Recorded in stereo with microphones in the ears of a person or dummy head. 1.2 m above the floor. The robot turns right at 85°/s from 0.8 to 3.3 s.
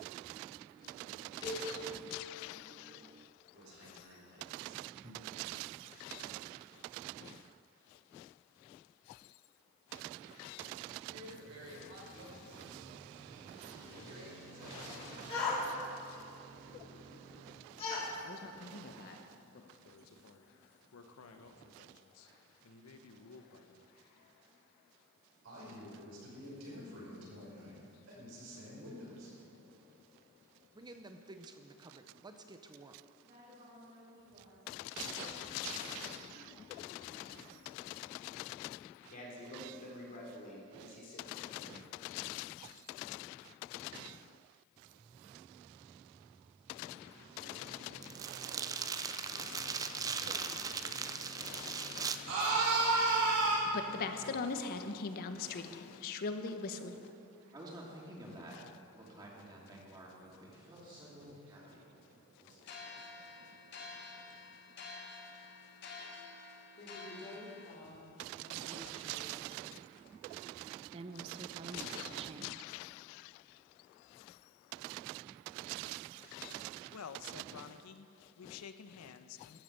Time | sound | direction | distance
1.4 | a cowbell | 20° left (ahead or behind) | 2 m
3.5 | a man speaking | 70° right (ahead or behind) | 4 m
5.0 | breathing | 30° right (ahead or behind) | 3.5 m
11.1 | a woman speaking | 85° right | 3.5 m
15.3 | a shout | 30° left (ahead or behind) | 1.8 m
18.2 | a man speaking | 55° left (ahead or behind) | 0.9 m
19.7 | a man speaking | 70° left (ahead or behind) | 1.0 m
25.4 | a man speaking | 80° right | 6 m
30.8 | a woman speaking | 20° right (ahead or behind) | 0.7 m
33.2 | a woman speaking | 40° right (ahead or behind) | 6 m
39.1 | a man speaking | 40° left (ahead or behind) | 3 m
48.0 | crumpling | 15° right (ahead or behind) | 0.6 m
52.3 | a scream | 70° right (ahead or behind) | 5 m
53.7 | a woman speaking | 55° left (ahead or behind) | 1.0 m
57.5 | a man speaking | 25° right (ahead or behind) | 3 m
60.5 | a man speaking | 25° right (ahead or behind) | 4 m
62.6 | a bell | 55° left (ahead or behind) | 1.5 m
66.8 | a woman speaking | 30° left (ahead or behind) | 3 m
70.9 | a woman speaking | 35° right (ahead or behind) | 0.7 m
76.9 | a man speaking | 85° left | 0.7 m